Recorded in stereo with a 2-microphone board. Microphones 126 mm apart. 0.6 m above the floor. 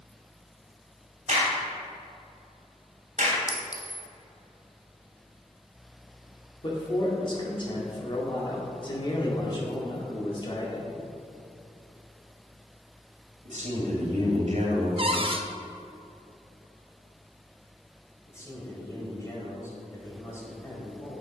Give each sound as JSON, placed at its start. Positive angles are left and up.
{"t": 1.3, "sound": "a crack", "side_deg": -75, "distance_m": 3.0}
{"t": 3.5, "sound": "a clink", "side_deg": 30, "distance_m": 1.2}
{"t": 6.6, "sound": "a man speaking", "side_deg": 40, "distance_m": 1.9}
{"t": 13.4, "sound": "a man speaking", "side_deg": -75, "distance_m": 2.5}
{"t": 15.0, "sound": "a cupboard door", "side_deg": -45, "distance_m": 0.7}
{"t": 18.3, "sound": "a man speaking", "side_deg": 20, "distance_m": 2.5}